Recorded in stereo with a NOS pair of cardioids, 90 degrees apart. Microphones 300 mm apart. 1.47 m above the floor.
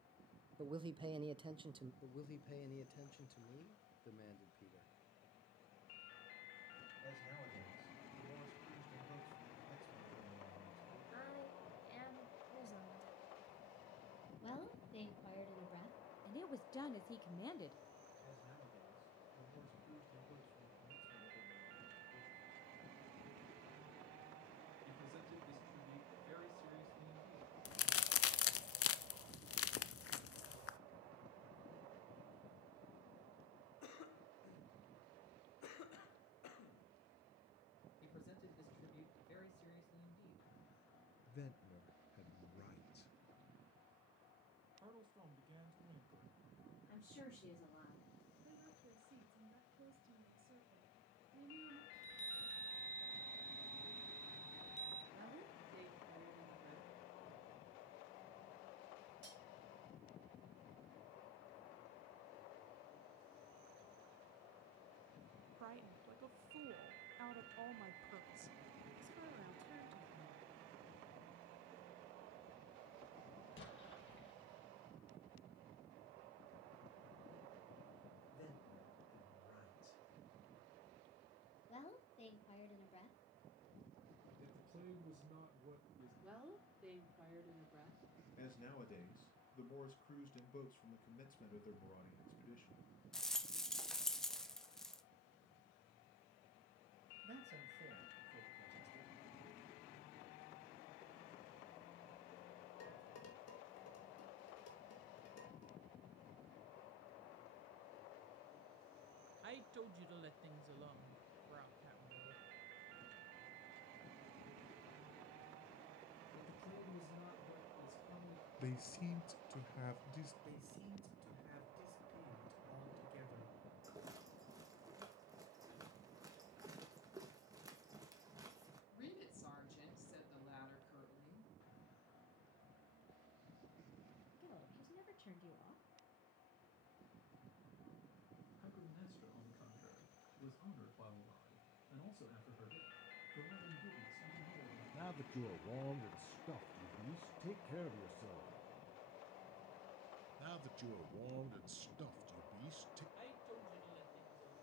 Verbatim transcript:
But will he pay any attention to but will he pay any attention to me? Demanded Peter. As nowadays, he always proves the next one. I am puzzled. Well, they inquired in a breath, and it was done as he commanded. As nowadays, he always proves the next one. He presented this tribute very seriously indeed. He presented this tribute very seriously indeed. Ventnor had right. Cardlestone began to whimper. I'm sure she is alive. They left their seats and got close to me in a circle. They knew. Frightened like a fool out of all my purpose. Skyround turned to me. Then, right. Well, they inquired in a breath. If the plague was not what was... Well, they inquired in a breath. As nowadays, the Moors cruised in boats from the commencement of their marauding expedition. That's unfair, Philip protested. I told you to let things alone, growled Captain Miller. But the plague was not what was coming. They seemed to have dis- They seemed to have disappeared altogether. Sergeant, said the latter curtly. Gil, he's never turned you off. Hypermnestra, on the contrary, was honored by Morai, and also after her death, for letting goodness even more. Now that you are warmed and stuffed, you beast, take care of yourself. Now that you are warmed and stuffed, you beast, take... I told you to let things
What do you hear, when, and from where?
0.6 s a man speaking: 15° right, 0.5 m
2.0 s a man speaking: 30° left, 0.7 m
7.0 s a man speaking: 20° left, 5 m
11.1 s a woman speaking: 35° left, 1.5 m
14.4 s a woman speaking: 20° left, 2 m
16.2 s a woman speaking: 15° left, 0.5 m
18.2 s a man speaking: 50° left, 4.5 m
24.9 s a man speaking: 70° right, 3 m
27.6 s a crack: 50° left, 0.7 m
33.8 s a cough: 65° left, 1.2 m
38.0 s a man speaking: 35° left, 5.5 m
41.3 s a man speaking: 35° left, 0.7 m
44.8 s a man speaking: 15° right, 2.5 m
46.9 s a woman speaking: 35° left, 4 m
48.4 s a woman speaking: 40° right, 3 m
51.9 s a chime: 25° left, 2.5 m
55.1 s a woman speaking: 40° right, 3.5 m
59.2 s cutlery clinking: 55° right, 3.5 m
65.6 s a woman speaking: 60° right, 0.6 m
69.0 s a woman speaking: 40° right, 1.3 m
73.6 s an explosion: 40° left, 6 m
78.3 s a man speaking: 50° left, 5 m
81.7 s a woman speaking: 20° left, 3 m
84.4 s a man speaking: 30° right, 1.7 m
86.2 s a woman speaking: 5° right, 4 m
88.4 s a man speaking: 25° left, 2.0 m
93.1 s a rattle: straight ahead, 0.9 m
97.2 s a man speaking: 35° right, 2.5 m
102.8 s dishes clattering: 55° left, 3 m
109.4 s a woman speaking: 40° right, 0.6 m
116.3 s a man speaking: 55° left, 1.7 m
118.6 s a man speaking: 30° left, 1.0 m
120.4 s a man speaking: 45° right, 3.5 m
123.8 s a rattle: 10° right, 1.4 m
128.9 s a woman speaking: 55° left, 3 m
134.4 s a woman speaking: 30° left, 1.4 m
138.6 s a man speaking: 55° left, 2.5 m
144.9 s a man speaking: 5° left, 0.6 m
150.4 s a man speaking: 45° right, 0.9 m
153.2 s a woman speaking: 20° left, 5 m